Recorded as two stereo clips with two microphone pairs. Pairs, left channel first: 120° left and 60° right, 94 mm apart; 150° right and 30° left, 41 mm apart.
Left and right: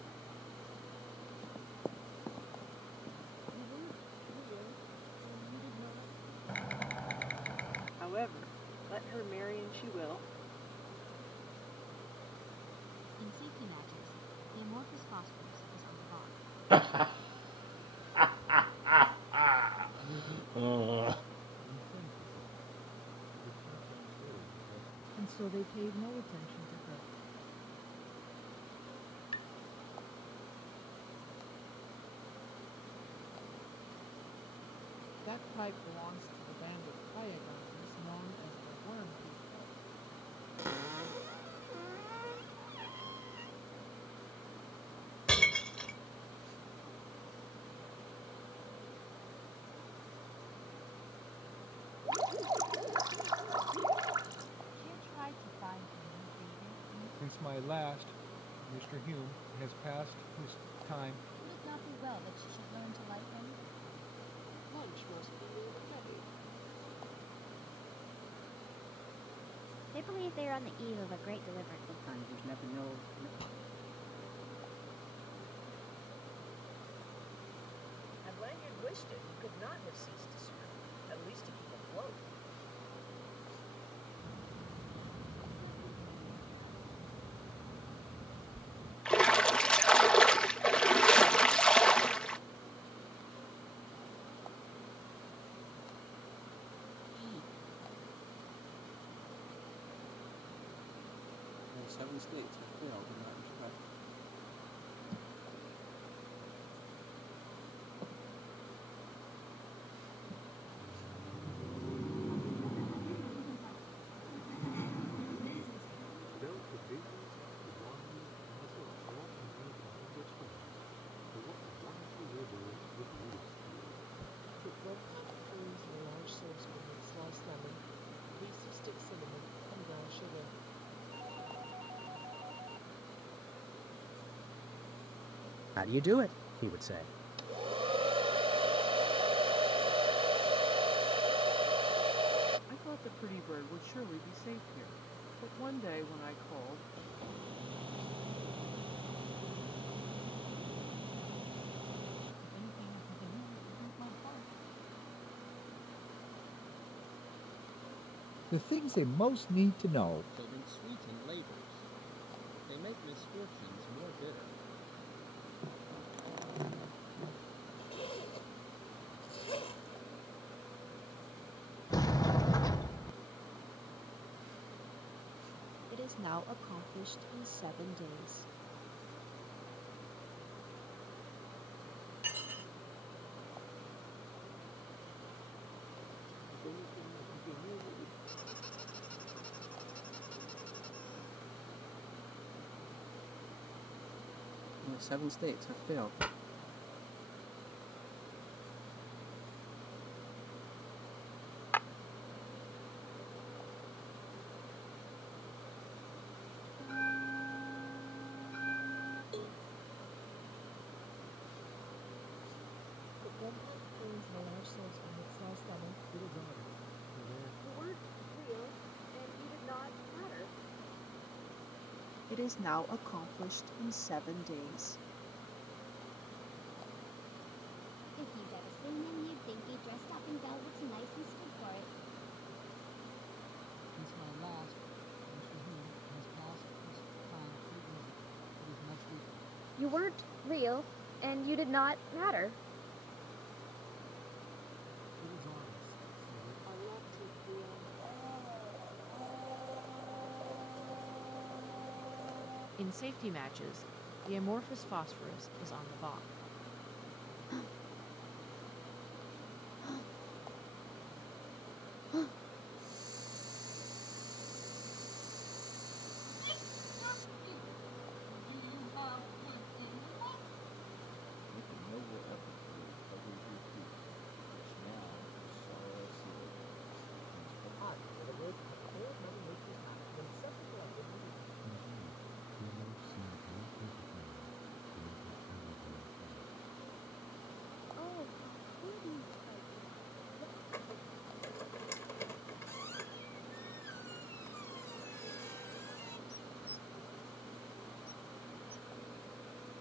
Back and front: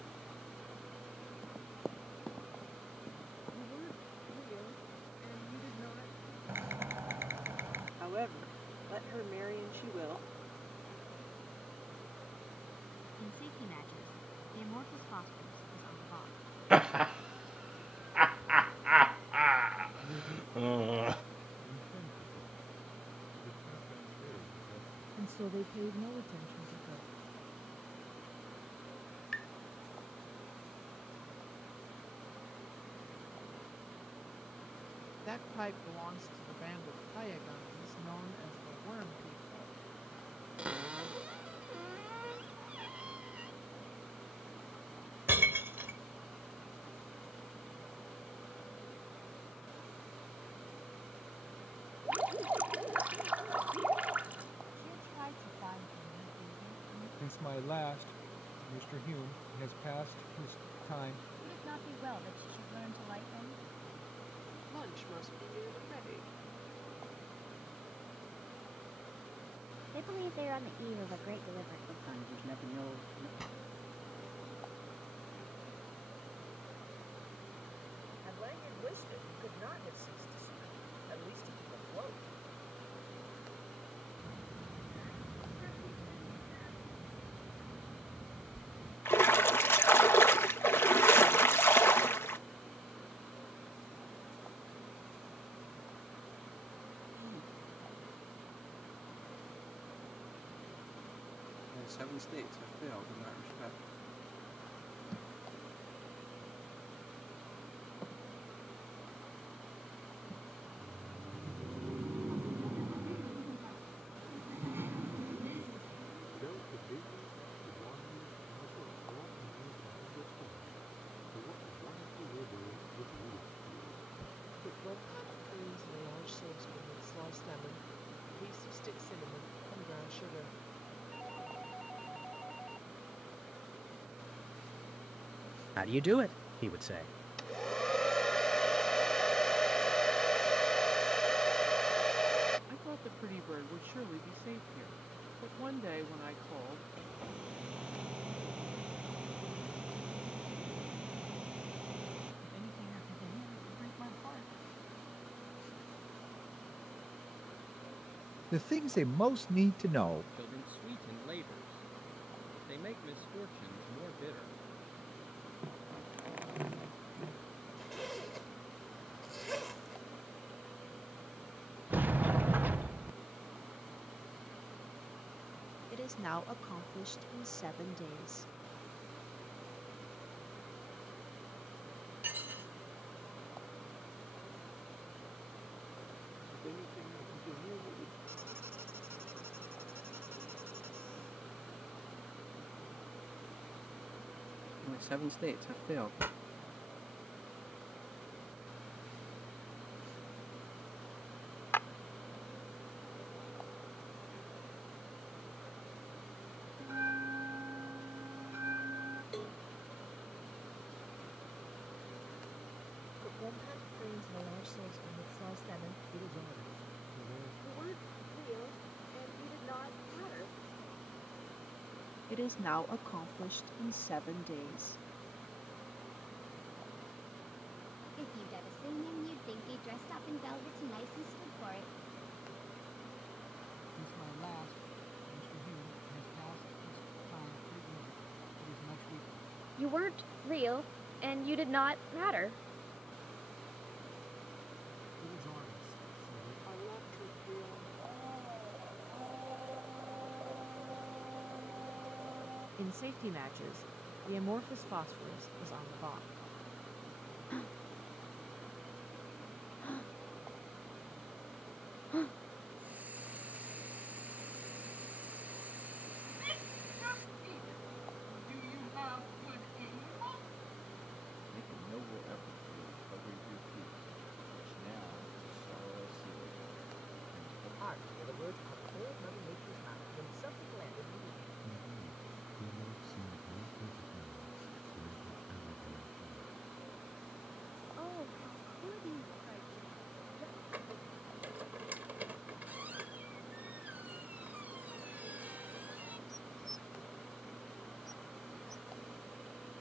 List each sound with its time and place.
1.4 s running footsteps: 55° left; by 4.4 s 175° right
3.5 s a woman speaking: 85° right
6.5 s typing on a keyboard: 45° left
8.0 s a woman speaking: 45° left
13.2 s a woman speaking: 100° right
16.7 s laughter: 35° right
21.6 s a man speaking: 95° right
25.2 s a woman speaking: 45° left
29.3 s tapping: 140° left
35.2 s a woman speaking: 130° left
40.6 s a cupboard door: 10° right
45.3 s breaking glass: 40° left
52.0 s dripping: 15° right
54.8 s a woman speaking: 15° left
57.2 s a man speaking: 130° right
61.4 s a woman speaking: 20° right
64.7 s a woman speaking: 120° left
69.9 s a woman speaking: 40° left
71.9 s a man speaking: 10° left
73.4 s a pop: 110° left
78.2 s a woman speaking: 40° left
84.2 s a child speaking: 45° right
89.0 s a splash: 160° right
97.1 s a gasp: 35° left
101.7 s a man speaking: 65° right
105.1 s a thud: 75° right
110.7 s laughter: 55° left
116.3 s a man speaking: 150° right
123.1 s a whoosh: 90° right
124.6 s a woman speaking: 80° right
131.1 s a doorbell: 60° right
135.8 s a man speaking: 35° right
137.4 s a hair dryer: 75° right
142.7 s a woman speaking: 60° left
147.0 s a hair dryer: 35° right
152.4 s a man speaking: 120° left
158.5 s a man speaking: 130° left
160.3 s a man speaking: 20° right
165.6 s dripping: 15° right
167.8 s a zipper: 120° left
171.9 s a sliding door: 70° left
175.9 s a woman speaking: 75° right
182.2 s dishes clattering: 10° left
186.5 s a man speaking: 115° left
188.3 s a squeak: 45° left
194.8 s a man speaking: 20° right
196.2 s a pop: 15° left
201.7 s a clap: 175° right
206.8 s a bell: 45° left
209.3 s a cowbell: 60° right
213.2 s a woman speaking: 45° right
216.1 s a man speaking: 45° left
217.6 s a woman speaking: 175° right
222.3 s a woman speaking: 175° left
228.2 s a woman speaking: 135° left
234.0 s a man speaking: 100° right
239.8 s a woman speaking: 10° right
245.2 s a man speaking: 35° right
246.7 s a woman speaking: 95° right
248.0 s a blender: 10° right
252.8 s a woman speaking: 35° left
257.5 s a gasp: 160° left
262.8 s a hiss: 15° right
266.3 s a shout: 85° left
271.5 s a man speaking: 100° left
277.8 s a man speaking: 120° left
281.6 s a man speaking: 70° right
288.0 s a woman speaking: 100° left
290.6 s a squeak: 60° left
296.3 s dishes clattering: 65° right